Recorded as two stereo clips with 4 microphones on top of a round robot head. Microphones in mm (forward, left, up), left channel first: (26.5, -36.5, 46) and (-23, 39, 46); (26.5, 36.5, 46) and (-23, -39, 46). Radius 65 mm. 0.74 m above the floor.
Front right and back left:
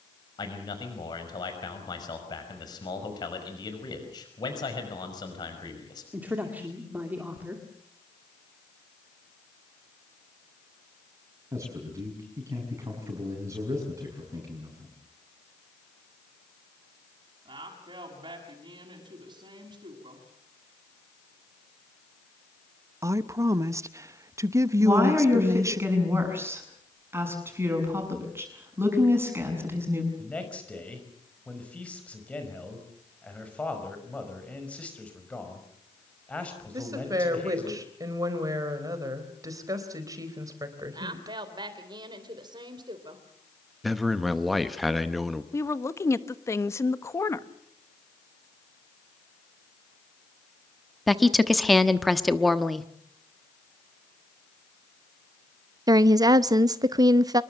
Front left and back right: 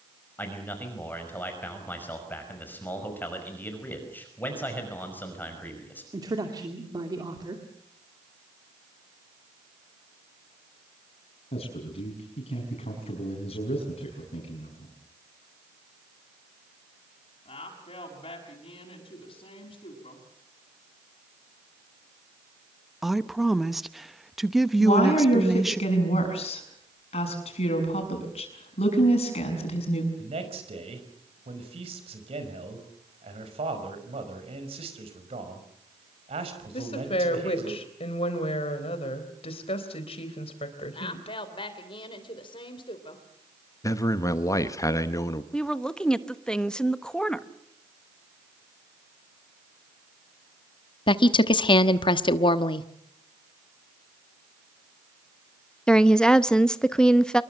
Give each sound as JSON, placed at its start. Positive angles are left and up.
{"t": 0.4, "sound": "a man speaking", "azimuth_deg": -15, "distance_m": 5.5}
{"t": 6.1, "sound": "a man speaking", "azimuth_deg": -165, "distance_m": 2.5}
{"t": 11.5, "sound": "a man speaking", "azimuth_deg": 65, "distance_m": 5.5}
{"t": 17.4, "sound": "a woman speaking", "azimuth_deg": 85, "distance_m": 6.0}
{"t": 23.0, "sound": "a woman speaking", "azimuth_deg": 150, "distance_m": 0.9}
{"t": 24.8, "sound": "a woman speaking", "azimuth_deg": 60, "distance_m": 7.0}
{"t": 30.2, "sound": "a man speaking", "azimuth_deg": -135, "distance_m": 5.0}
{"t": 36.7, "sound": "a woman speaking", "azimuth_deg": 70, "distance_m": 4.0}
{"t": 40.9, "sound": "a woman speaking", "azimuth_deg": 85, "distance_m": 4.0}
{"t": 43.8, "sound": "a man speaking", "azimuth_deg": 35, "distance_m": 1.1}
{"t": 45.5, "sound": "a woman speaking", "azimuth_deg": -20, "distance_m": 1.2}
{"t": 51.1, "sound": "a woman speaking", "azimuth_deg": 35, "distance_m": 1.1}
{"t": 55.9, "sound": "a woman speaking", "azimuth_deg": 135, "distance_m": 0.7}